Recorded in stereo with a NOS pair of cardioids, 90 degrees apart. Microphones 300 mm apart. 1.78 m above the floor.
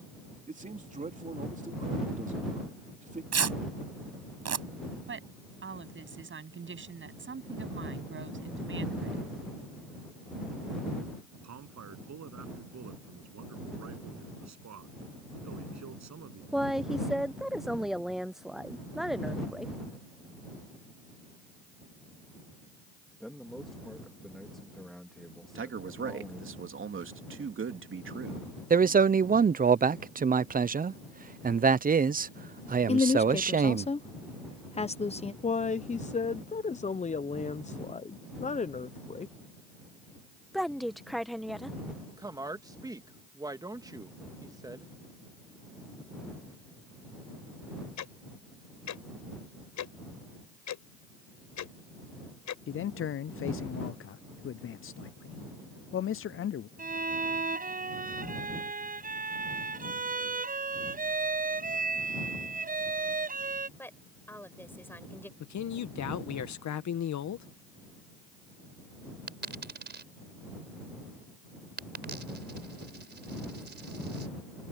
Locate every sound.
0.5 s a man speaking: 25° right
3.3 s tearing paper: 50° right
5.1 s a woman speaking: 40° right
11.4 s a man speaking: 55° right
16.5 s a woman speaking: straight ahead
23.2 s a man speaking: straight ahead
25.6 s a man speaking: 40° right
28.7 s a man speaking: 25° right
32.9 s a woman speaking: 20° left
35.4 s a woman speaking: 25° left
40.5 s a woman speaking: straight ahead
42.2 s a woman speaking: 10° right
48.0 s ticking: 60° left
52.7 s a man speaking: 40° left
56.8 s a violin: 25° right
63.8 s a woman speaking: 5° left
65.4 s a man speaking: 60° left
69.3 s a dropped coin: 35° right